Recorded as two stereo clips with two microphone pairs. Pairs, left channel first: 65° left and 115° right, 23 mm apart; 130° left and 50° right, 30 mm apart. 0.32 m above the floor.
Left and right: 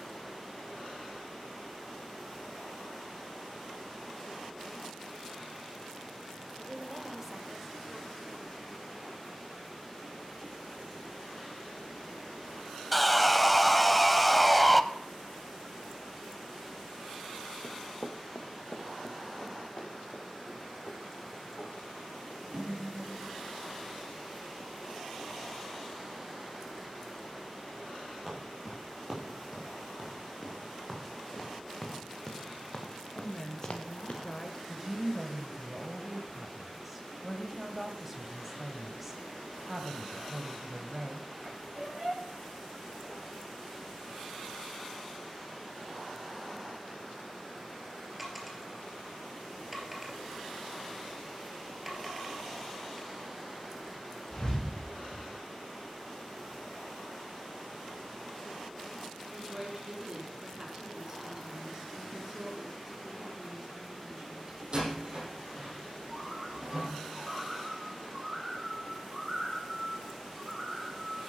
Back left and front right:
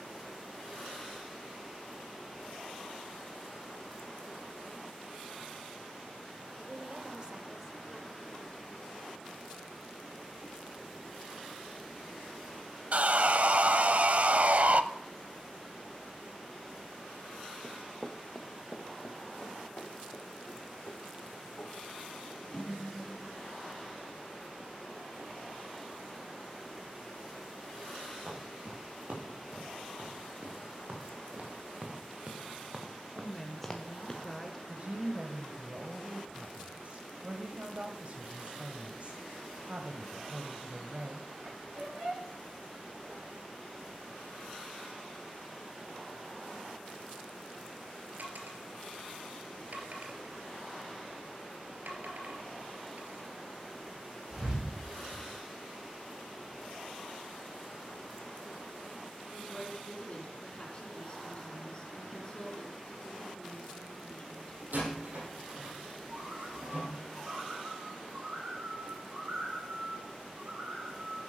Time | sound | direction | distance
6.6 | a woman speaking | 50° right | 1.4 m
12.9 | sawing | 25° right | 0.6 m
17.6 | running footsteps | 10° left | 0.7 m
22.5 | a snare drum | 170° right | 4.5 m
28.3 | footsteps | 40° right | 8 m
33.1 | a woman speaking | 55° left | 1.1 m
34.7 | a woman speaking | 40° right | 1.4 m
41.4 | a squeak | 50° right | 5.5 m
48.2 | a dropped coin | 30° right | 3 m
54.3 | a thud | 10° left | 6.5 m
59.3 | a woman speaking | 175° right | 4 m
64.7 | a door slam | 60° right | 6.5 m
66.1 | a bird | 35° right | 8.5 m